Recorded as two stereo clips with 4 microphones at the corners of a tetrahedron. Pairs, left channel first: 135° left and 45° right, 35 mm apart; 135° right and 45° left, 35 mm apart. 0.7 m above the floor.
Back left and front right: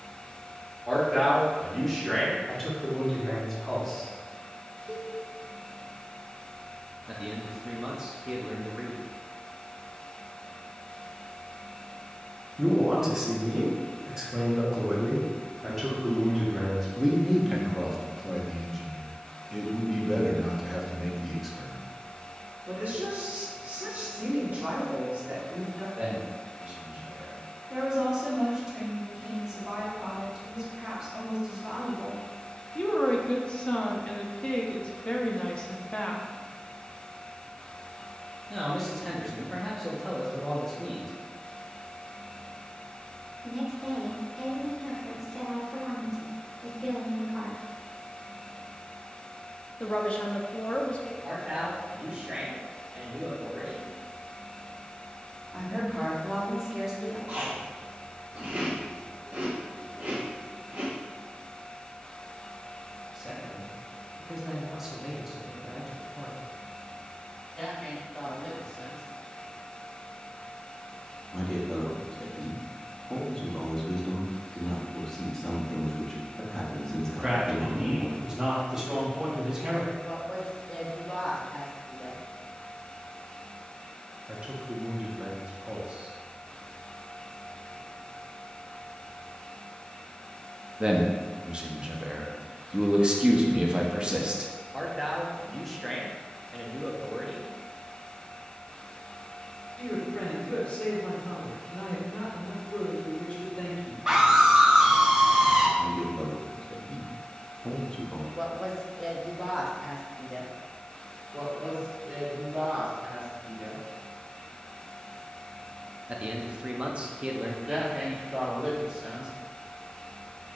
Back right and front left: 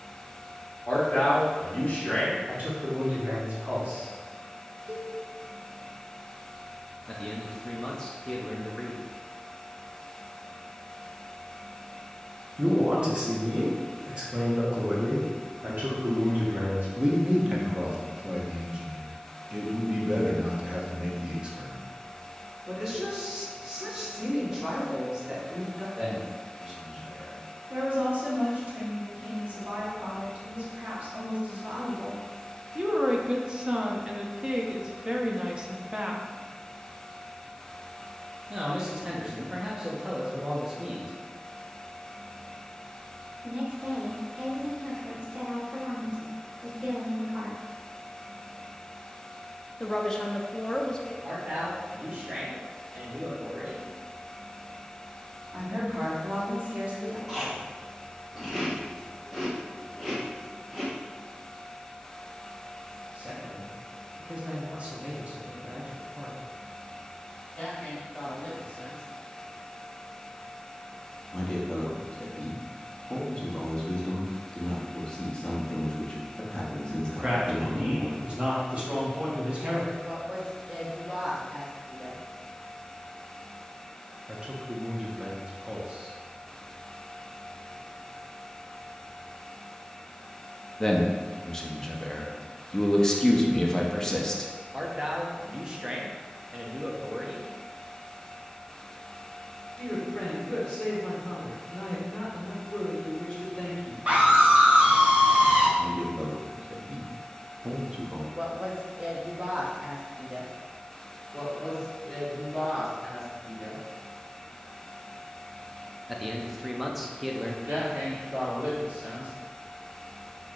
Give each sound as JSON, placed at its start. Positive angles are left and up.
{"t": 0.9, "sound": "a man speaking", "azimuth_deg": -150, "distance_m": 1.0}
{"t": 2.5, "sound": "a man speaking", "azimuth_deg": 55, "distance_m": 1.5}
{"t": 4.9, "sound": "a cowbell", "azimuth_deg": 25, "distance_m": 1.3}
{"t": 7.1, "sound": "a man speaking", "azimuth_deg": -85, "distance_m": 0.5}
{"t": 12.6, "sound": "a man speaking", "azimuth_deg": 20, "distance_m": 1.1}
{"t": 15.6, "sound": "a man speaking", "azimuth_deg": 45, "distance_m": 1.0}
{"t": 17.0, "sound": "a man speaking", "azimuth_deg": 50, "distance_m": 0.8}
{"t": 22.7, "sound": "a woman speaking", "azimuth_deg": -20, "distance_m": 1.4}
{"t": 25.9, "sound": "a man speaking", "azimuth_deg": -40, "distance_m": 1.7}
{"t": 27.7, "sound": "a woman speaking", "azimuth_deg": 25, "distance_m": 1.6}
{"t": 32.8, "sound": "a woman speaking", "azimuth_deg": 95, "distance_m": 0.6}
{"t": 38.5, "sound": "a man speaking", "azimuth_deg": 75, "distance_m": 0.6}
{"t": 43.4, "sound": "a woman speaking", "azimuth_deg": 45, "distance_m": 1.2}
{"t": 49.8, "sound": "a woman speaking", "azimuth_deg": 165, "distance_m": 0.6}
{"t": 51.2, "sound": "a man speaking", "azimuth_deg": 20, "distance_m": 1.9}
{"t": 55.5, "sound": "a woman speaking", "azimuth_deg": 40, "distance_m": 1.7}
{"t": 57.3, "sound": "chewing", "azimuth_deg": -40, "distance_m": 1.6}
{"t": 63.1, "sound": "a man speaking", "azimuth_deg": 30, "distance_m": 1.0}
{"t": 67.5, "sound": "a man speaking", "azimuth_deg": -165, "distance_m": 1.6}
{"t": 71.3, "sound": "a man speaking", "azimuth_deg": -165, "distance_m": 1.0}
{"t": 77.2, "sound": "a man speaking", "azimuth_deg": 20, "distance_m": 1.4}
{"t": 80.0, "sound": "a woman speaking", "azimuth_deg": 100, "distance_m": 1.1}
{"t": 84.3, "sound": "a man speaking", "azimuth_deg": -5, "distance_m": 0.6}
{"t": 90.8, "sound": "a man speaking", "azimuth_deg": -75, "distance_m": 0.6}
{"t": 94.7, "sound": "a man speaking", "azimuth_deg": 60, "distance_m": 0.6}
{"t": 99.8, "sound": "a man speaking", "azimuth_deg": 170, "distance_m": 1.9}
{"t": 104.1, "sound": "a scream", "azimuth_deg": 25, "distance_m": 1.1}
{"t": 105.8, "sound": "a man speaking", "azimuth_deg": 85, "distance_m": 0.6}
{"t": 108.3, "sound": "a woman speaking", "azimuth_deg": 65, "distance_m": 0.7}
{"t": 111.3, "sound": "a woman speaking", "azimuth_deg": -40, "distance_m": 1.6}
{"t": 116.1, "sound": "a man speaking", "azimuth_deg": -40, "distance_m": 0.5}
{"t": 117.7, "sound": "a man speaking", "azimuth_deg": 25, "distance_m": 1.7}